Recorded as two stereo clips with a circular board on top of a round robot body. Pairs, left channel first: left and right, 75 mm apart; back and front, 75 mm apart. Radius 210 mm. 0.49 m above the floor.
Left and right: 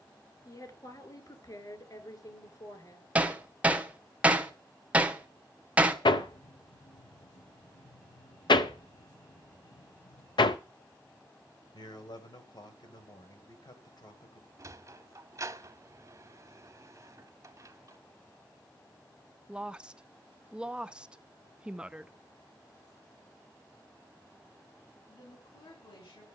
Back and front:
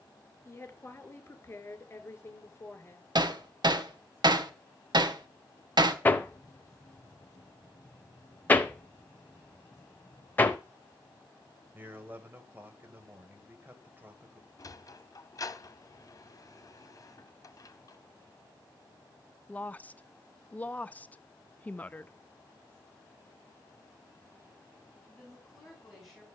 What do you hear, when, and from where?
0.5 s a woman speaking: 125° left, 3 m
3.1 s hammering: 15° right, 1.5 m
6.0 s hammering: 115° left, 0.6 m
11.7 s a man speaking: 65° left, 2.5 m
14.6 s a sliding door: 140° right, 1.0 m
19.5 s a woman speaking: 150° right, 1.0 m
25.1 s a woman speaking: 90° left, 5 m